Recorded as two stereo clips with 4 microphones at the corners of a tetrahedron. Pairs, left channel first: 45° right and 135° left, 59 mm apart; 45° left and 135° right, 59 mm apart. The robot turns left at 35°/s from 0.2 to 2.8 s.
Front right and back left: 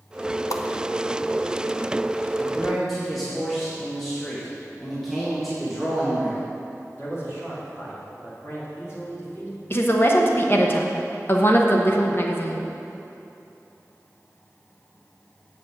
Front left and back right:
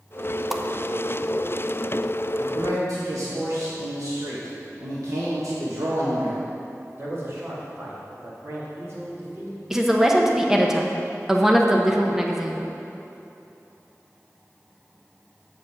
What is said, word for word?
The boy took his horse in the street. When he came to the drawing room, there was a sharp fight, but Brent easily defeated. It is a letter to the editor of one of the little magazines.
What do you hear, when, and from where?
0.5 s a whoosh: 45° right, 0.6 m; by 0.6 s 50° right, 0.6 m
2.4 s a man speaking: 120° right, 1.6 m; by 6.5 s 135° right, 1.6 m
7.0 s a man speaking: 90° right, 3 m
9.7 s a woman speaking: 55° right, 0.9 m